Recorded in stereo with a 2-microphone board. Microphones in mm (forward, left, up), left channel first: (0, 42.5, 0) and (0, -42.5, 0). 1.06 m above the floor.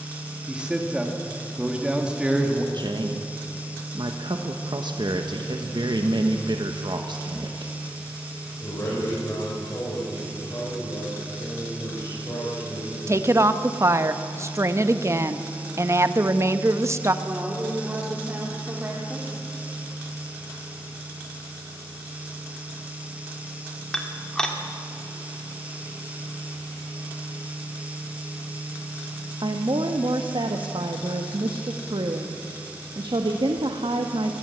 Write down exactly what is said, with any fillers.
He sits up, goes downstairs. Jane, my cup of prosperity has very many bitter drops in it. Take it off the fire, strain it again, and add the remainder of the stock. Well, will you have the sandwich for breakfast? I am more and more satisfied there is mischief brewing, and shall begin to hide my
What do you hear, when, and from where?
0.5 s a man speaking: 10° right (ahead or behind), 2.5 m
2.7 s a woman speaking: 60° right (ahead or behind), 1.2 m
8.6 s a man speaking: 40° left (ahead or behind), 5.5 m
13.1 s a woman speaking: 35° right (ahead or behind), 0.9 m
17.2 s a woman speaking: 25° right (ahead or behind), 2.5 m
23.9 s dishes clattering: 10° left (ahead or behind), 1.8 m
29.4 s a woman speaking: 70° right (ahead or behind), 1.2 m